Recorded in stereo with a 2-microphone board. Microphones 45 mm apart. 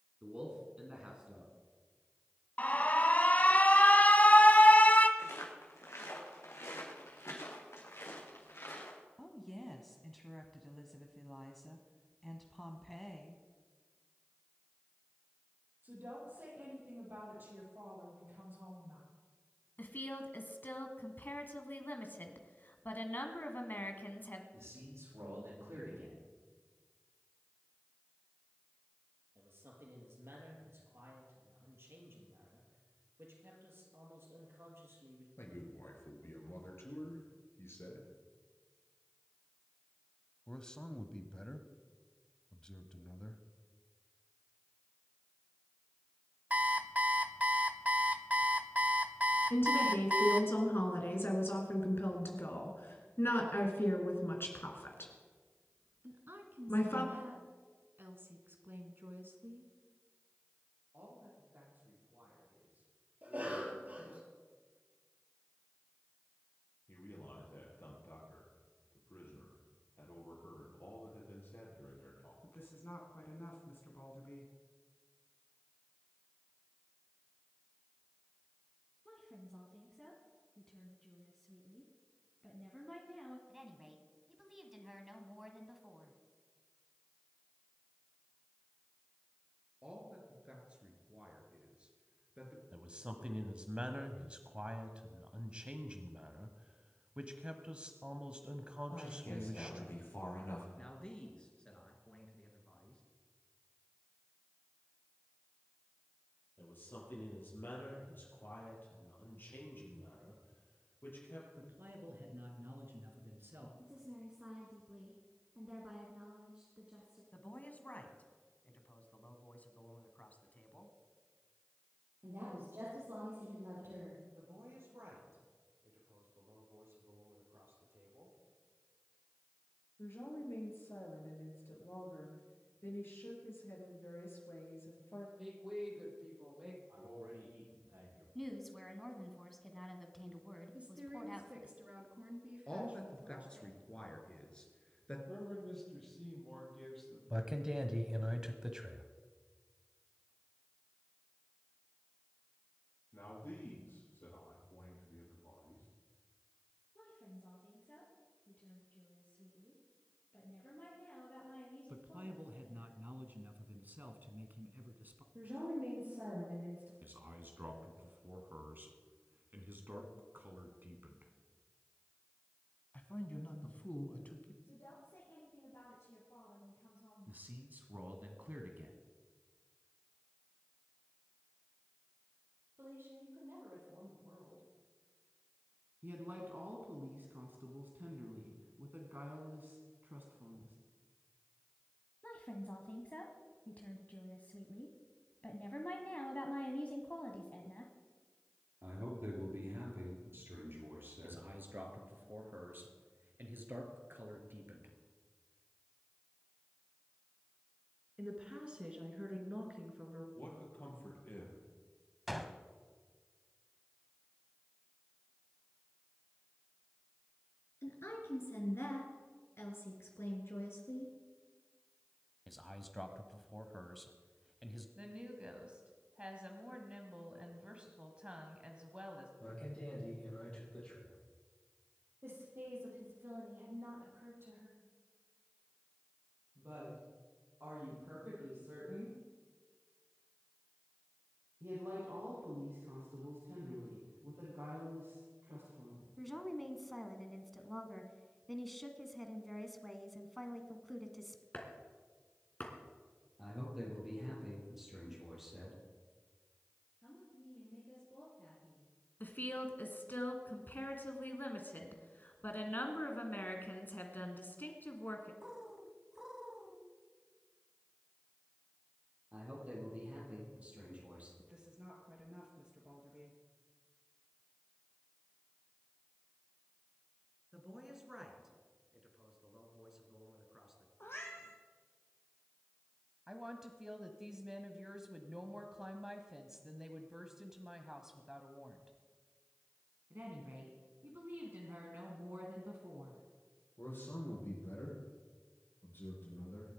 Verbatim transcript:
The Wolf and the House Dog. Oh, yes, interrupted Elizabeth Eliza, and Pompey. So don't say anything about it to your father when he comes home now. The field is still comparatively limited, but a number of Americans have... The scene swirled and cleared again. There was something in his manner, his quiet and unchanging manner, which kept us almost unconsciously... Re- My good wife will be a mother to her, he said. Or a son would be better, observed another. Into the hayfields on holidays I was often compelled to go, not, I fear, with much profit. And I can My see fa- that, Elsie exclaimed joyously. All that the facts require is... He realized that Thump Tucker, the prisoner, had overheard all that had been said during their talk. But this is not quite enough, Mister Balderby. My friends all think so, returned Julia sweetly. But never mind now. At any rate, he believed in her no more than before. All that the facts require is that the... There was something in his manner, his quiet and unchanging manner, which kept us almost unconsciously restrained. That would be far enough. Now these, said I, pointing to the other bodies. There was something in his manner, his quiet and unchanging manner, which kept... But Pliable had not knowledge enough of himself. Missus Mary sighed deeply, and thereby acknowledged the justice... The boy is right, interposed the low voice of the woman across the table. And that was just as long as he had loved her. The boy is right, interposed the low voice of the woman across the table. Jean remained silent an instant longer. Then he shook his head in various ways and finally... Make way, good people, make... I've already eaten, thank you. News, where a northern force could not have obtained a word, was poured out fixed around corned beef. All that the facts require is that... Reverend Mister Seymour gives the... Buck and Dandy and I took the trail. Now these, said I, pointing to the other bodies. My friends all think so, returned Julia sweetly. But never mind now about my amusing... But Pliable had not knowledge enough of himself to make him ever despise... Jean remained silent an instant. His eyes dropped before hers, and his dark color deepened. I find you're not the fool I took you... So don't say anything about it to your father when he comes home. The scene swirled and cleared again. Felicia, you could never reform the world. He had liked all police constables tenderly, with a guileless trustfulness. My friends all think so, returned Julia sweetly. But never mind now about my amusing qualities, Edna. I hope they will be happy, the strange voice said. His eyes dropped before hers, and his dark color deepened. In the passage, I heard a knocking from her... What a comfort if... And I can send that, Elsie exclaimed joyously. His eyes dropped before hers, and his... The new ghost has a more nimble and versatile tongue as well as... Buck and Dandy and I took the trail. This phase of his villainy had not occurred to her. But are you perfectly certain? He had liked all police constables tenderly, with a guileless trustfulness. Jean remained silent an instant longer. Then he shook his head in various ways and finally concluded to speak. I hope they will be happy, the strange voice said. Come with me and make us both happy. The field is still comparatively limited, but a number of Americans have done distinctive work at... I hope they will be happy, the strange voice. But this is not quite enough, Mister Balderby. The boy is right, interposed the low voice of the woman across the... I want to feel that these men of yours would no more climb my fence than they would burst into my house without a warrant. At any rate, he believed in her no more than before. Or a son would be better, observed another.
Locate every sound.
0.2 s a man speaking: 25° right (ahead or behind), 3 m
2.6 s an alarm: 35° left (ahead or behind), 0.9 m
5.2 s footsteps: 75° left (ahead or behind), 5 m; by 9.0 s 70° left (ahead or behind), 7.5 m
9.2 s a woman speaking: 5° left (ahead or behind), 1.3 m
15.8 s a woman speaking: 50° right (ahead or behind), 8 m
19.8 s a woman speaking: 45° left (ahead or behind), 1.5 m
24.5 s a man speaking: 80° right, 9 m
29.4 s a man speaking: 65° right (ahead or behind), 5 m
35.4 s a man speaking: 65° left (ahead or behind), 4 m
40.5 s a man speaking: 15° left (ahead or behind), 1.0 m
46.5 s an alarm clock: 35° right (ahead or behind), 0.7 m
49.5 s a woman speaking: 60° left (ahead or behind), 3 m
56.0 s a woman speaking: 55° right (ahead or behind), 2.5 m
60.9 s a man speaking: 50° right (ahead or behind), 10 m
63.2 s a cough: 40° right (ahead or behind), 5 m
66.9 s a man speaking: 60° left (ahead or behind), 6 m
72.4 s a woman speaking: 55° left (ahead or behind), 2.5 m
79.0 s a woman speaking: 10° left (ahead or behind), 2 m
83.5 s a woman speaking: 5° right (ahead or behind), 1.9 m
89.8 s a man speaking: 25° right (ahead or behind), 4 m
92.7 s a man speaking: 25° right (ahead or behind), 1.0 m
98.9 s a man speaking: 60° left (ahead or behind), 6 m
100.8 s a man speaking: 25° left (ahead or behind), 3.5 m
106.6 s a man speaking: 50° left (ahead or behind), 6.5 m
111.5 s a man speaking: 60° right (ahead or behind), 3.5 m
113.8 s a woman speaking: 20° right (ahead or behind), 2.5 m
117.3 s a man speaking: 35° left (ahead or behind), 1.9 m
122.2 s a woman speaking: 70° right (ahead or behind), 7 m
124.3 s a man speaking: 70° right (ahead or behind), 6 m
130.0 s a woman speaking: 65° left (ahead or behind), 5 m
135.4 s a woman speaking: 10° right (ahead or behind), 6 m
136.9 s a man speaking: 80° right, 8.5 m
138.3 s a woman speaking: 5° left (ahead or behind), 2 m
140.7 s a woman speaking: 30° right (ahead or behind), 3.5 m
142.7 s a man speaking: 20° left (ahead or behind), 3.5 m
145.3 s a man speaking: 5° left (ahead or behind), 5.5 m
147.3 s a man speaking: 15° right (ahead or behind), 1.1 m
153.1 s a man speaking: 60° left (ahead or behind), 7.5 m
156.9 s a woman speaking: 35° left (ahead or behind), 5.5 m
161.9 s a man speaking: 45° right (ahead or behind), 1.8 m
165.3 s a woman speaking: 40° right (ahead or behind), 4.5 m
167.0 s a man speaking: 50° right (ahead or behind), 2.5 m
172.9 s a man speaking: 35° left (ahead or behind), 2 m
174.6 s a woman speaking: 70° left (ahead or behind), 6 m
177.3 s a man speaking: 45° right (ahead or behind), 1.5 m
182.8 s a woman speaking: 75° right (ahead or behind), 8 m
186.0 s a man speaking: 45° right (ahead or behind), 2.5 m
192.2 s a woman speaking: 35° left (ahead or behind), 1.3 m
198.8 s a man speaking: 60° right (ahead or behind), 5.5 m
201.2 s a man speaking: 50° right (ahead or behind), 3 m
208.2 s a woman speaking: 25° right (ahead or behind), 3.5 m
210.4 s a man speaking: 50° left (ahead or behind), 5 m
212.3 s a gunshot: centre (ahead or behind), 1.0 m
217.8 s a woman speaking: 70° left (ahead or behind), 4 m
222.5 s a man speaking: centre (ahead or behind), 1.2 m
225.0 s a woman speaking: 25° right (ahead or behind), 1.6 m
229.4 s a man speaking: 25° left (ahead or behind), 7 m
232.2 s a woman speaking: 65° right (ahead or behind), 8 m
236.6 s a woman speaking: 65° right (ahead or behind), 9.5 m
241.6 s a man speaking: 80° right, 8 m
246.2 s a woman speaking: 5° left (ahead or behind), 1.7 m
251.5 s chopping: 40° left (ahead or behind), 2.5 m
253.4 s a man speaking: 10° right (ahead or behind), 6.5 m
257.0 s a woman speaking: 30° left (ahead or behind), 5 m
259.2 s a woman speaking: 45° left (ahead or behind), 2 m
265.4 s a bird: 10° right (ahead or behind), 1.3 m
269.3 s a man speaking: 35° right (ahead or behind), 7 m
271.4 s a woman speaking: 25° right (ahead or behind), 3 m
277.5 s a man speaking: 10° right (ahead or behind), 3 m
281.0 s a cat meowing: 65° left (ahead or behind), 3 m
283.3 s a woman speaking: 10° right (ahead or behind), 1.1 m
290.1 s a woman speaking: 55° right (ahead or behind), 2.5 m
293.8 s a man speaking: 55° left (ahead or behind), 9.5 m